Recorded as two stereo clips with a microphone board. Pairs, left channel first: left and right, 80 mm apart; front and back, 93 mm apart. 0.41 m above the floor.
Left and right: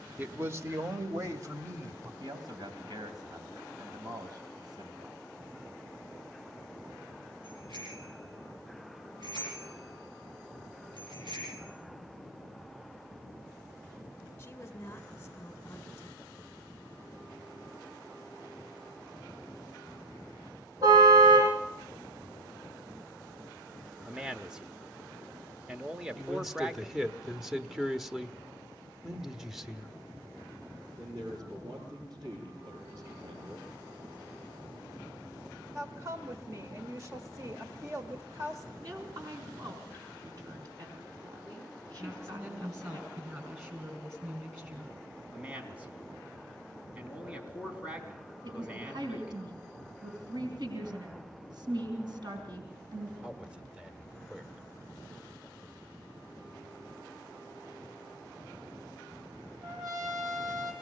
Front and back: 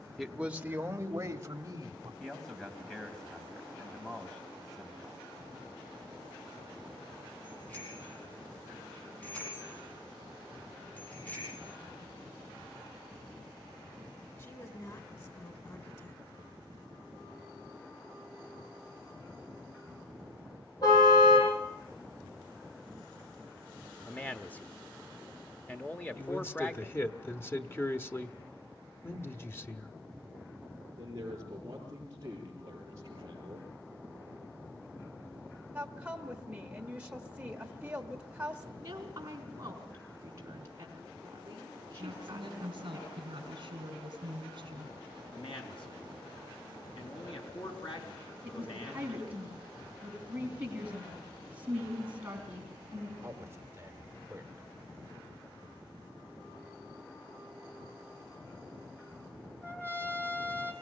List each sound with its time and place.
0.2 s a man speaking: 90° right, 0.8 m; by 2.1 s 130° right, 2.5 m
2.2 s a man speaking: 85° right, 3 m
7.4 s a bicycle bell: 75° right, 9 m
14.4 s a woman speaking: 45° left, 1.7 m
20.8 s a car horn: 45° right, 8.5 m
24.1 s a man speaking: 30° right, 0.7 m
26.1 s a man speaking: 10° right, 1.0 m
31.0 s a man speaking: 120° right, 6.5 m
35.7 s a woman speaking: 110° right, 1.2 m
38.8 s a woman speaking: 125° right, 4 m
42.0 s a woman speaking: 145° right, 4.5 m
45.3 s a man speaking: 15° right, 3.5 m
48.4 s a woman speaking: 110° right, 3.5 m
53.2 s a man speaking: 155° right, 1.3 m
59.6 s a trumpet: 65° right, 3 m